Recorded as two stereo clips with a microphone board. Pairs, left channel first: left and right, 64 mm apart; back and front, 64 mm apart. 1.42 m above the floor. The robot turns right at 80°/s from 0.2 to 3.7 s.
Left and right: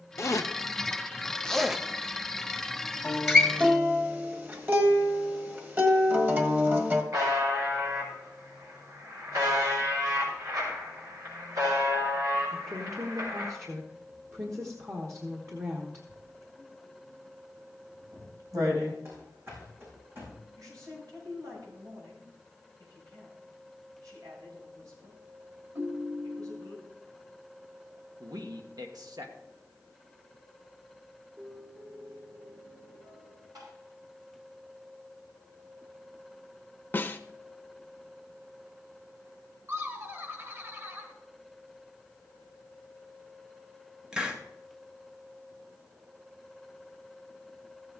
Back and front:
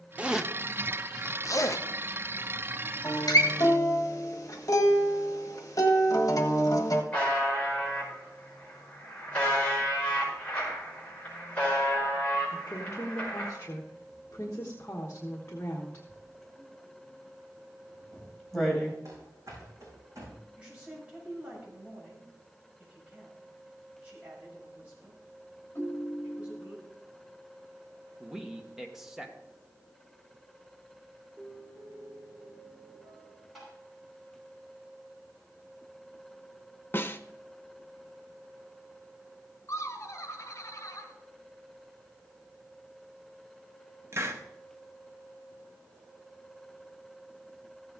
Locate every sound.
0.2 s a zipper: 65° left, 0.6 m; by 1.9 s 160° right, 0.6 m
3.0 s a guitar: 160° left, 1.4 m; by 7.0 s 145° right, 1.4 m
7.1 s a buzzer: 110° right, 5 m
12.5 s a woman speaking: 130° right, 1.2 m
16.1 s writing: 95° right, 2.5 m
19.1 s running footsteps: 40° right, 6 m; by 20.4 s 35° right, 5 m
20.6 s a woman speaking: 70° right, 6.5 m
25.8 s a ringtone: 130° right, 2.5 m
28.2 s a man speaking: 85° right, 1.4 m
31.4 s a piano: 60° right, 5 m
33.5 s tapping: 90° right, 6.5 m
36.9 s a snare drum: 140° left, 0.6 m
39.7 s laughter: 140° right, 1.4 m
44.1 s a hiss: 20° right, 1.0 m